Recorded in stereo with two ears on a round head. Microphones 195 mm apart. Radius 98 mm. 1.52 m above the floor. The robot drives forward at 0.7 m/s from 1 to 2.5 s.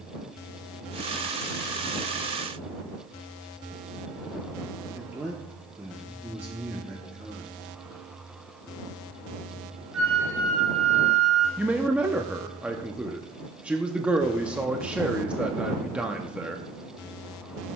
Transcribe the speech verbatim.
It led then who was near that time. You may remember her, I concluded. She was the girl we saw at Sherry's that night we dined there.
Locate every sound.
5.0 s a man speaking: 10° right (ahead or behind), 0.9 m
9.9 s a flute: 80° right, 4.5 m
11.6 s a man speaking: 5° right (ahead or behind), 0.5 m